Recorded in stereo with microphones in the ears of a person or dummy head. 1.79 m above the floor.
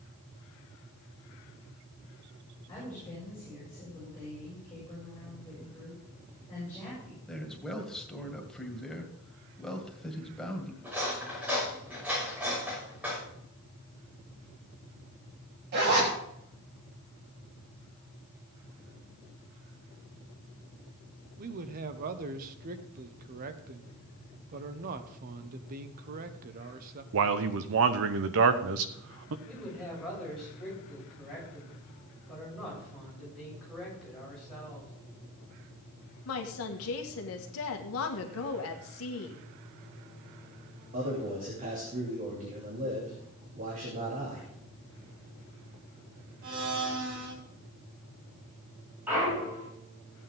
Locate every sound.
2.7 s a woman speaking: 15° left (ahead or behind), 7 m
7.3 s a man speaking: 5° left (ahead or behind), 2 m
10.8 s cutlery clinking: 10° right (ahead or behind), 6 m
15.7 s a zipper: 50° right (ahead or behind), 3.5 m
21.4 s a man speaking: 55° right (ahead or behind), 1.2 m
27.1 s a man speaking: 70° right (ahead or behind), 1.0 m
29.4 s a man speaking: 5° left (ahead or behind), 7.5 m
36.2 s a woman speaking: 70° left (ahead or behind), 1.6 m
40.9 s a man speaking: 40° right (ahead or behind), 3 m
46.4 s a blender: 50° right (ahead or behind), 3 m
49.1 s a clunk: 10° right (ahead or behind), 8 m